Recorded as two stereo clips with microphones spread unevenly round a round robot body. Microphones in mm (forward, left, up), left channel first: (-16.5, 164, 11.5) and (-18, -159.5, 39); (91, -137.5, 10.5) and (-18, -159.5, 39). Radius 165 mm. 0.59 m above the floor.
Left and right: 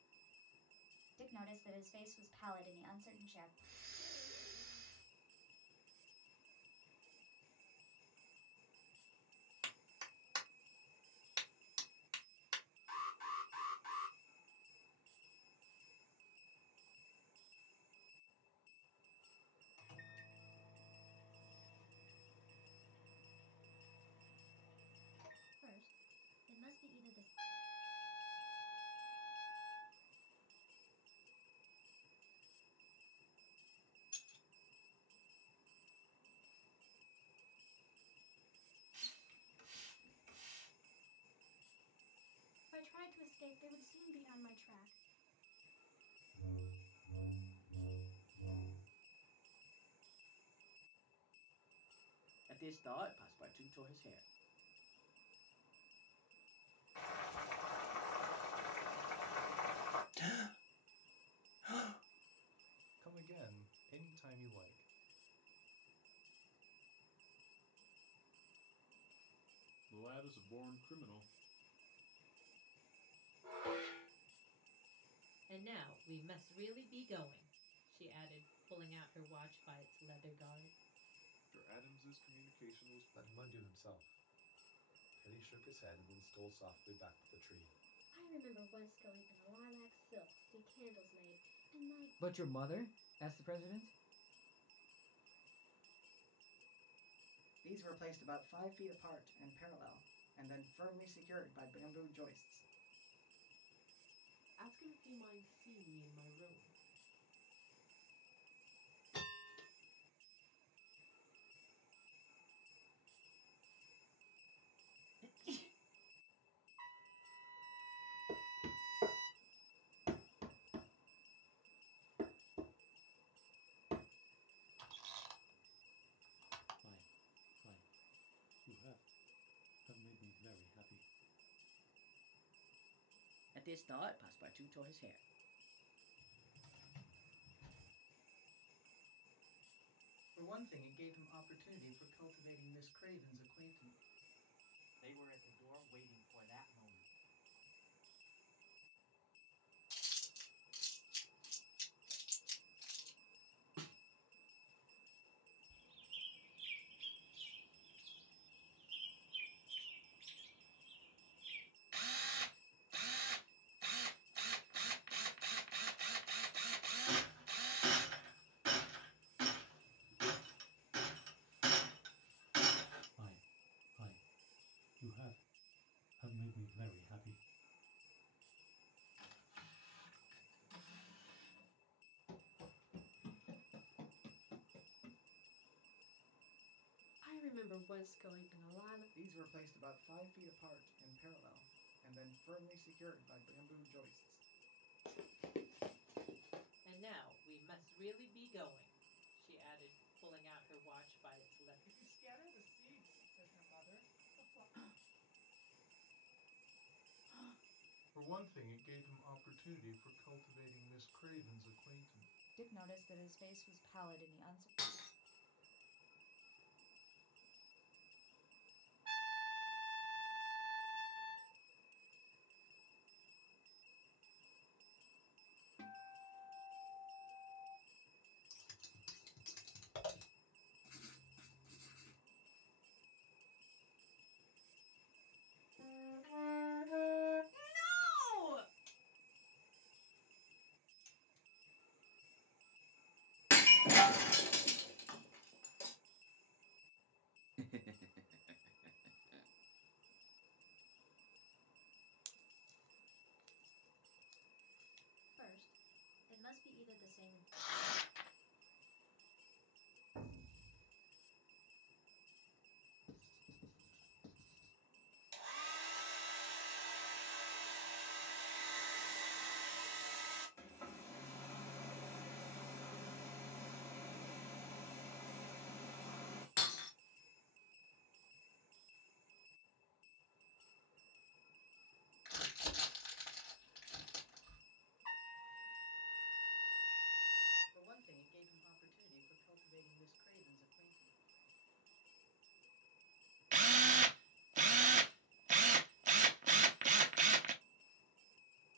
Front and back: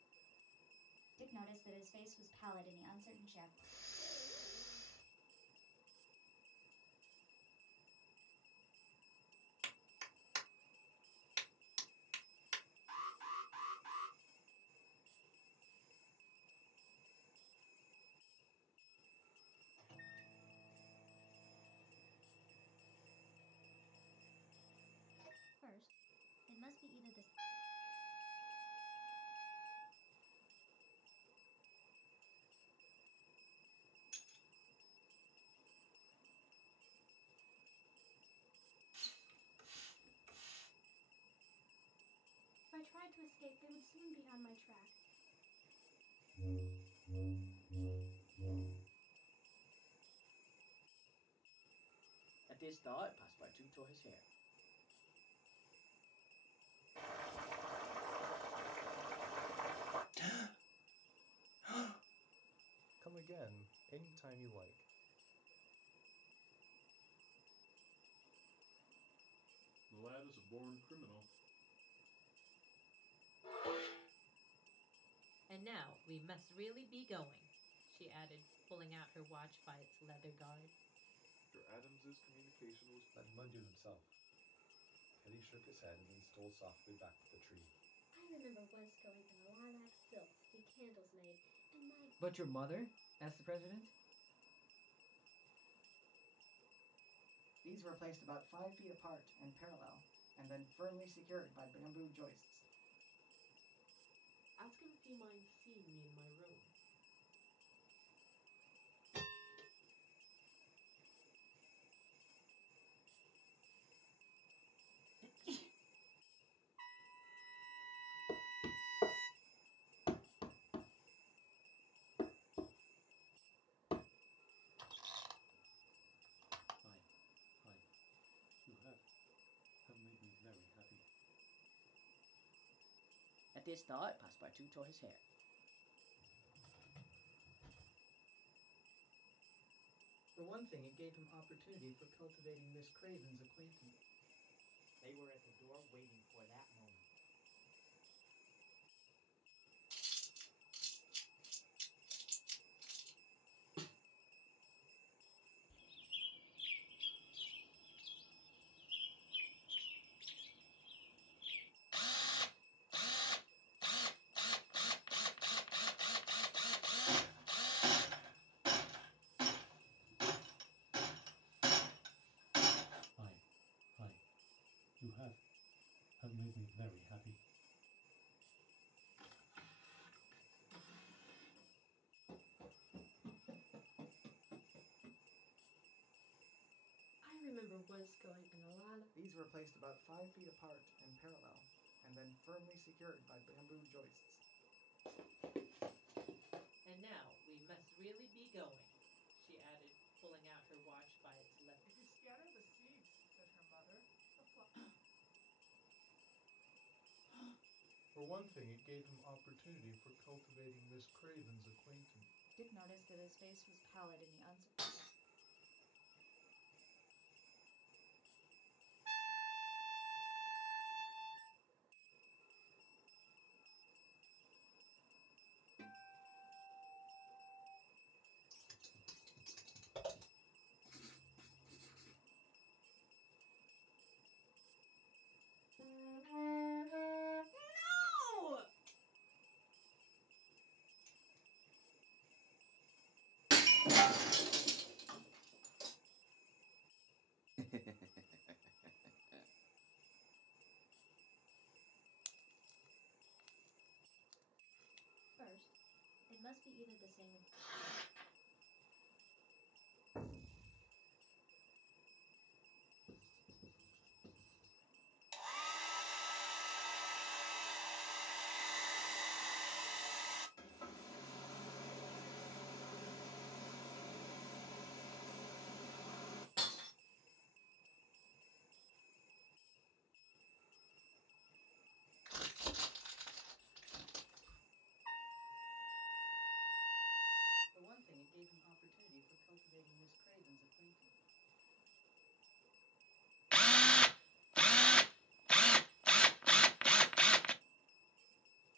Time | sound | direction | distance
1.2 | a woman speaking | straight behind | 2.5 m
3.6 | breathing | 30° right | 0.9 m
9.6 | a clap | 170° right | 1.6 m
12.9 | an alarm | 150° left | 2 m
19.8 | a microwave | 140° left | 1.5 m
25.6 | a woman speaking | 65° right | 1.2 m
27.4 | a trumpet | 50° left | 1.0 m
34.1 | keys jangling | 75° left | 0.6 m
38.9 | a splash | 155° right | 1.2 m
42.7 | a woman speaking | 100° left | 1.7 m
46.3 | a whoosh | 120° left | 2.5 m
52.5 | a man speaking | 15° left | 1.0 m
57.0 | boiling | 120° left | 2.5 m
60.1 | a gasp | 15° left | 0.9 m
63.0 | a man speaking | 100° right | 0.8 m
69.9 | a man speaking | 150° left | 0.9 m
73.4 | dishes clattering | 10° right | 1.1 m
75.5 | a woman speaking | 70° right | 1.0 m
81.5 | a man speaking | 55° left | 1.0 m
83.1 | a man speaking | 150° left | 3 m
88.1 | a woman speaking | 175° right | 1.8 m
92.2 | a man speaking | 60° left | 0.6 m
97.6 | a man speaking | 125° left | 1.6 m
104.6 | a woman speaking | 145° right | 1.2 m
109.1 | a bell | 165° left | 2 m
115.2 | a sneeze | 155° right | 0.9 m
116.8 | a trumpet | 170° right | 1.3 m
118.3 | knocking | 20° right | 0.7 m
124.8 | a squeak | 110° right | 0.8 m
126.8 | a man speaking | 85° left | 0.6 m
133.6 | a man speaking | 125° right | 0.6 m
136.2 | a cupboard door | 100° left | 2.5 m
140.4 | a man speaking | 115° left | 2.5 m
145.0 | a man speaking | 115° left | 2 m
149.9 | chewing | 140° left | 2.5 m
153.8 | a snare drum | 125° right | 1.4 m
155.7 | a bird | 30° right | 0.5 m
161.9 | a drill | 30° right | 0.8 m
167.1 | a rattle | 130° right | 1.4 m
173.2 | a man speaking | 155° right | 2 m
179.2 | a drawer | 150° left | 2.5 m
182.3 | running footsteps | 90° left | 1.0 m
187.2 | a woman speaking | 100° left | 1.1 m
189.2 | a man speaking | 110° right | 1.0 m
195.1 | running footsteps | 50° left | 0.8 m
196.8 | a woman speaking | 170° left | 2.0 m
201.8 | a woman speaking | 155° left | 2.5 m
204.7 | a gasp | 5° left | 0.7 m
208.2 | a man speaking | 120° left | 2.5 m
212.6 | a woman speaking | 150° left | 0.8 m
214.8 | breaking glass | 150° left | 1.3 m
219.1 | a trumpet | 165° right | 1.9 m
225.8 | a guitar | 175° left | 1.8 m
228.5 | scissors | 125° left | 1.5 m
230.8 | writing | 135° left | 2 m
235.8 | a flute | 125° left | 1.9 m
237.5 | a shout | 100° left | 1.3 m
238.9 | a crack | 95° left | 2.5 m
243.5 | breaking glass | 175° left | 0.8 m
247.6 | laughter | 105° right | 0.6 m
252.2 | a pop | 90° right | 0.7 m
255.4 | a woman speaking | 130° left | 1.5 m
257.5 | tearing paper | 90° left | 0.5 m
260.1 | an explosion | 75° right | 0.6 m
263.1 | writing | 80° left | 1.9 m
265.3 | a hair dryer | 65° right | 1.3 m
270.6 | a hair dryer | 15° left | 0.9 m
276.6 | breaking glass | 130° left | 1.3 m
282.2 | crumpling | 145° left | 2.5 m
285.1 | a trumpet | 90° left | 2.5 m
287.7 | a man speaking | 140° left | 2.5 m
293.5 | a drill | 35° right | 0.5 m